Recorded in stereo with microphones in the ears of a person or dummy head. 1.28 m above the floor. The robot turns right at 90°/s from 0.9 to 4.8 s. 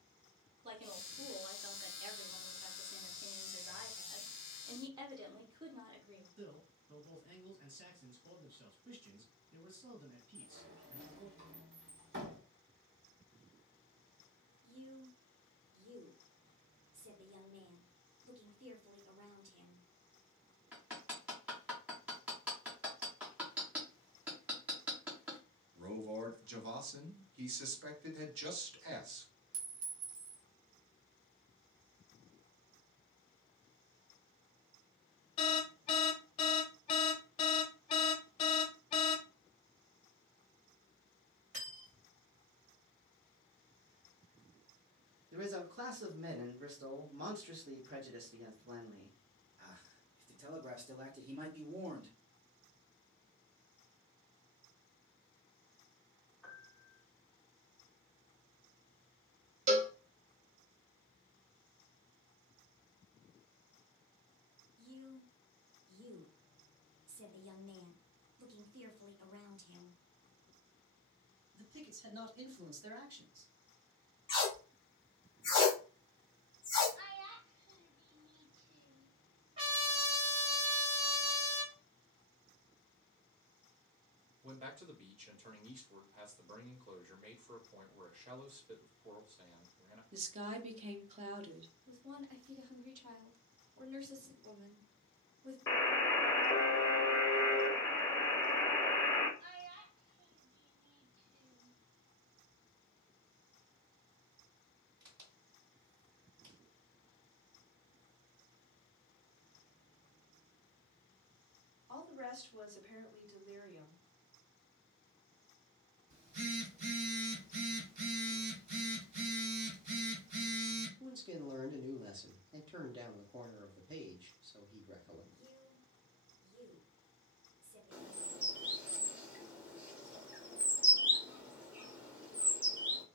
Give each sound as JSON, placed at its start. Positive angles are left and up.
{"t": 0.6, "sound": "a woman speaking", "azimuth_deg": -150, "distance_m": 0.8}
{"t": 6.4, "sound": "a man speaking", "side_deg": -45, "distance_m": 1.6}
{"t": 10.3, "sound": "a sliding door", "side_deg": -60, "distance_m": 1.7}
{"t": 14.6, "sound": "a woman speaking", "side_deg": -45, "distance_m": 0.9}
{"t": 20.7, "sound": "hammering", "side_deg": -5, "distance_m": 0.6}
{"t": 25.8, "sound": "a man speaking", "side_deg": -70, "distance_m": 1.1}
{"t": 29.5, "sound": "a clink", "side_deg": -45, "distance_m": 1.0}
{"t": 35.4, "sound": "an alarm", "side_deg": 30, "distance_m": 0.5}
{"t": 41.5, "sound": "cutlery clinking", "side_deg": -35, "distance_m": 1.3}
{"t": 45.3, "sound": "a man speaking", "side_deg": -45, "distance_m": 0.7}
{"t": 49.6, "sound": "a man speaking", "side_deg": -35, "distance_m": 0.8}
{"t": 56.4, "sound": "a piano", "side_deg": 5, "distance_m": 0.7}
{"t": 59.7, "sound": "a cowbell", "side_deg": -40, "distance_m": 0.6}
{"t": 64.8, "sound": "a woman speaking", "side_deg": -70, "distance_m": 1.3}
{"t": 71.5, "sound": "a man speaking", "side_deg": -70, "distance_m": 1.5}
{"t": 74.3, "sound": "tape being pulled", "side_deg": 25, "distance_m": 0.7}
{"t": 77.0, "sound": "a child speaking", "side_deg": -90, "distance_m": 1.0}
{"t": 79.6, "sound": "a trumpet", "side_deg": -30, "distance_m": 0.8}
{"t": 84.4, "sound": "a man speaking", "side_deg": -35, "distance_m": 1.1}
{"t": 90.1, "sound": "a woman speaking", "side_deg": -35, "distance_m": 0.6}
{"t": 91.9, "sound": "a woman speaking", "side_deg": -75, "distance_m": 1.3}
{"t": 95.7, "sound": "a buzzer", "side_deg": 15, "distance_m": 0.8}
{"t": 99.4, "sound": "a child speaking", "side_deg": -55, "distance_m": 1.2}
{"t": 105.0, "sound": "a crack", "side_deg": -55, "distance_m": 1.9}
{"t": 111.9, "sound": "a woman speaking", "side_deg": -85, "distance_m": 1.5}
{"t": 116.1, "sound": "a phone buzzing", "side_deg": -70, "distance_m": 1.8}
{"t": 121.0, "sound": "a man speaking", "side_deg": -20, "distance_m": 0.7}
{"t": 125.3, "sound": "a woman speaking", "side_deg": -45, "distance_m": 1.4}
{"t": 127.9, "sound": "a bird", "side_deg": -5, "distance_m": 0.7}